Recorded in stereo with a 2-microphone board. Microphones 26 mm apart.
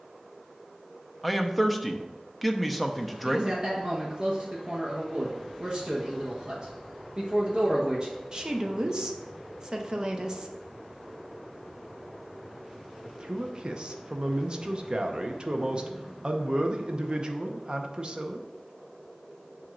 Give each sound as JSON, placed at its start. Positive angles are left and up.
{"t": 1.2, "sound": "a man speaking", "side_deg": 0, "distance_m": 0.6}
{"t": 3.2, "sound": "a man speaking", "side_deg": -30, "distance_m": 1.1}
{"t": 8.3, "sound": "a woman speaking", "side_deg": -30, "distance_m": 0.7}
{"t": 13.1, "sound": "a man speaking", "side_deg": -40, "distance_m": 0.6}